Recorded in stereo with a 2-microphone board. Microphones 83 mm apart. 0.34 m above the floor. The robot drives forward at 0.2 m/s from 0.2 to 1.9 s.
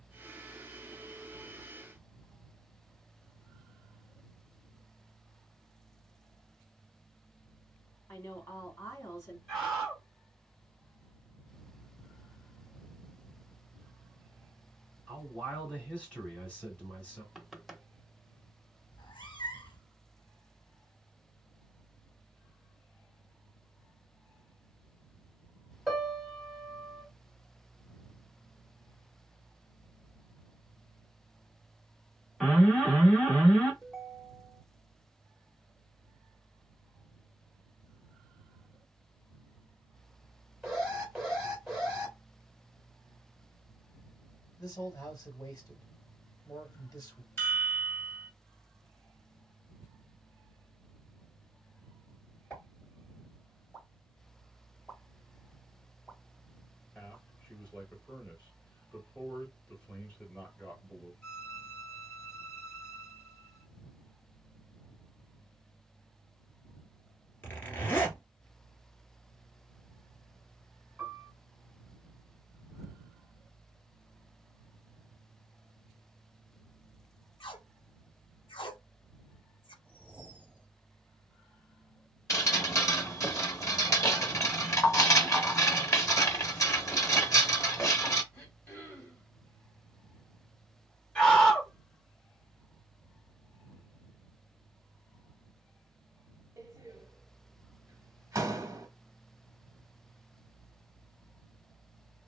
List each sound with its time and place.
8.1 s a woman speaking: 35° left (ahead or behind), 2.5 m
9.5 s a scream: 5° left (ahead or behind), 1.9 m
15.1 s a man speaking: 15° left (ahead or behind), 1.5 m
17.4 s knocking: centre (ahead or behind), 0.7 m
18.9 s a cat meowing: 65° left (ahead or behind), 0.6 m
25.9 s a piano: centre (ahead or behind), 1.4 m
32.4 s an alarm: 5° left (ahead or behind), 1.2 m
33.8 s a ringtone: centre (ahead or behind), 0.8 m
40.6 s an alarm: centre (ahead or behind), 2.5 m
44.6 s a man speaking: 45° left (ahead or behind), 1.3 m
47.4 s a chime: 25° left (ahead or behind), 2.5 m
52.5 s a pop: 20° left (ahead or behind), 2.5 m
57.0 s a man speaking: 15° left (ahead or behind), 1.7 m
61.2 s a violin: 25° left (ahead or behind), 0.9 m
67.4 s a zipper: 25° left (ahead or behind), 1.7 m
71.0 s a piano: 10° right (ahead or behind), 1.4 m
77.4 s tape being pulled: 80° left, 0.5 m
79.8 s a whoosh: 20° right (ahead or behind), 1.1 m
82.3 s dripping: 35° left (ahead or behind), 0.7 m
88.3 s throat clearing: 30° left (ahead or behind), 2 m
91.2 s a scream: 10° left (ahead or behind), 0.9 m
96.6 s a door slam: 40° right (ahead or behind), 1.0 m